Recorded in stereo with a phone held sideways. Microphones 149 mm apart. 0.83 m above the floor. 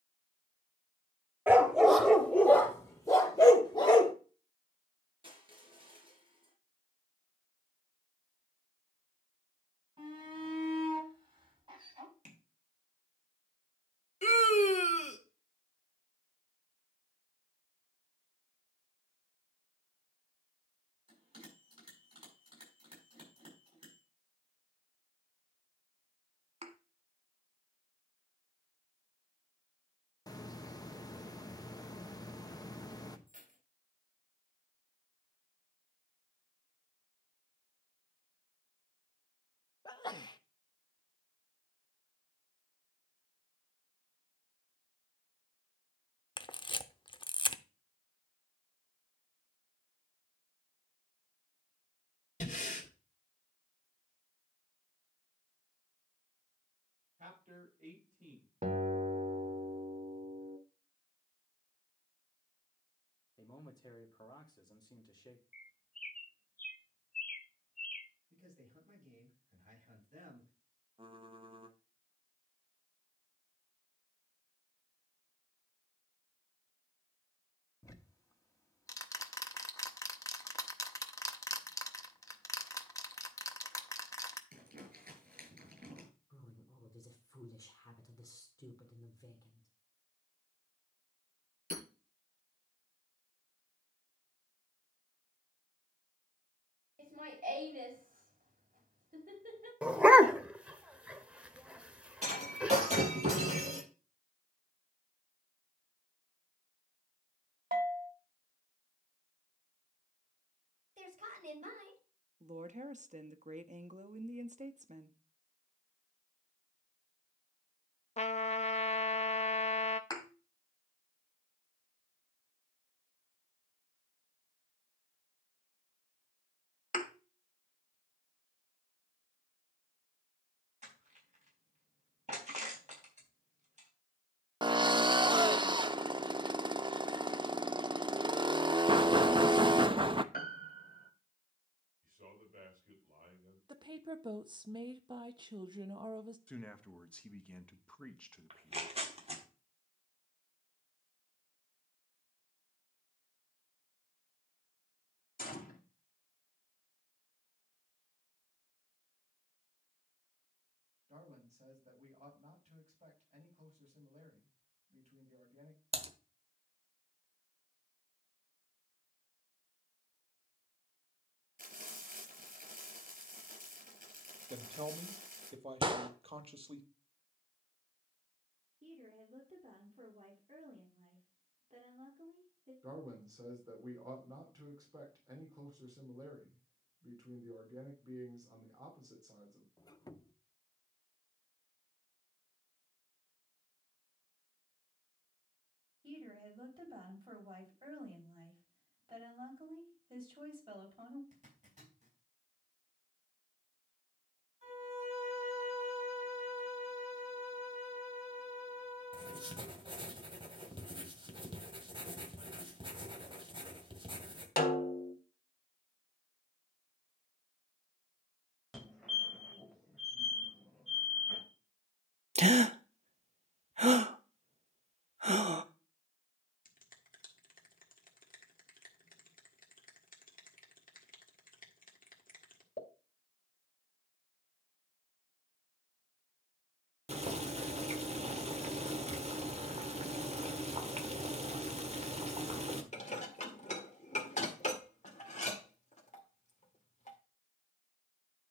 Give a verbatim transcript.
Chapter eighteen. A momentary paroxysm seemed to shake. Because they hunt my game, and I hunt them. Growing old is a foolish habit of the stupid and the vacant. It's my anus. There's cotton in mine. Lord Harriston, the great Anglo-Indian statesman. The paper boats made by children are of a... Soon afterwards, he began to preach to the people. Darwin says that we ought not to expect any closer similarity between the organic... Then tell me if I should consciously... Peter had looked about for a wife early in life, but unluckily... The... Darwin says that we ought not to expect any closer similarity between the organic beings on the opposite sides of... Peter had looked about for a wife early in life, but unluckily his choice fell upon a...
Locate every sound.
1.5 s a dog barking: 10° right (ahead or behind), 1.0 m; by 4.1 s 30° left (ahead or behind), 1.9 m
5.2 s crushing: 35° right (ahead or behind), 4 m
10.0 s a shout: 35° right (ahead or behind), 5.5 m
12.2 s tapping: 55° right (ahead or behind), 2.5 m
14.2 s a scream: 50° left (ahead or behind), 1.5 m
21.1 s a bell: 40° right (ahead or behind), 5.5 m
26.6 s a thud: 50° right (ahead or behind), 1.1 m
30.3 s a hiss: 25° left (ahead or behind), 0.9 m
33.3 s keys jangling: 65° right (ahead or behind), 2.5 m
39.9 s a sneeze: 30° left (ahead or behind), 0.5 m
46.4 s a camera shutter: 35° left (ahead or behind), 0.6 m
52.4 s breathing: 60° left (ahead or behind), 2.5 m
57.2 s a man speaking: 60° right (ahead or behind), 5 m
58.6 s a guitar: 55° right (ahead or behind), 1.1 m
63.4 s a man speaking: 30° left (ahead or behind), 2 m
65.5 s a bird: 65° left (ahead or behind), 0.7 m
68.3 s a man speaking: 60° right (ahead or behind), 6 m
71.0 s typing on a keyboard: 35° right (ahead or behind), 1.1 m
77.8 s ticking: 20° left (ahead or behind), 0.9 m
84.5 s crumpling: 85° right, 3.5 m
86.3 s a woman speaking: 25° left (ahead or behind), 2.0 m
91.7 s hammering: 70° right (ahead or behind), 6.5 m
97.0 s laughter: 70° right (ahead or behind), 2.5 m
99.8 s a dog barking: 10° right (ahead or behind), 1.1 m
102.2 s breaking glass: 50° right (ahead or behind), 6 m
107.7 s a bell: 75° right (ahead or behind), 1.2 m
111.0 s a woman speaking: 55° right (ahead or behind), 3.5 m
112.4 s a woman speaking: 55° right (ahead or behind), 0.9 m
118.2 s a trumpet: 50° left (ahead or behind), 0.7 m
120.1 s a thud: 25° left (ahead or behind), 1.9 m
126.9 s a thud: 60° left (ahead or behind), 1.5 m
130.8 s crushing: 55° right (ahead or behind), 4 m
134.6 s a drill: 30° right (ahead or behind), 0.5 m
138.9 s knocking: 35° right (ahead or behind), 0.6 m
140.3 s a piano: 70° left (ahead or behind), 1.3 m
142.0 s a man speaking: 65° right (ahead or behind), 4 m
143.7 s a woman speaking: 30° right (ahead or behind), 0.9 m
146.5 s a man speaking: 10° left (ahead or behind), 0.9 m
148.5 s tearing paper: 45° right (ahead or behind), 1.6 m
155.4 s a gunshot: 70° left (ahead or behind), 2 m
161.1 s a man speaking: 50° right (ahead or behind), 6 m
165.9 s typing on a keyboard: 45° right (ahead or behind), 1.0 m
171.6 s frying: 70° right (ahead or behind), 5.5 m
174.5 s a man speaking: 40° right (ahead or behind), 1.2 m
175.8 s a gunshot: 35° right (ahead or behind), 1.1 m
178.8 s a woman speaking: 50° right (ahead or behind), 2.5 m
182.8 s a man speaking: 25° right (ahead or behind), 3 m
189.8 s a squeak: 25° left (ahead or behind), 0.6 m
196.0 s a woman speaking: 35° right (ahead or behind), 4.5 m
201.3 s a zipper: 55° right (ahead or behind), 4 m
204.6 s a violin: 50° right (ahead or behind), 6 m
209.1 s writing: 35° right (ahead or behind), 1.8 m
214.6 s a snare drum: 75° left (ahead or behind), 1.5 m
218.7 s a fire alarm: centre (ahead or behind), 3.5 m
222.3 s a gasp: 50° right (ahead or behind), 0.6 m
226.7 s a finger snap: 70° left (ahead or behind), 1.6 m
232.8 s a pop: 75° left (ahead or behind), 2 m
237.1 s boiling: 45° right (ahead or behind), 1.5 m
242.9 s dishes clattering: 55° left (ahead or behind), 1.9 m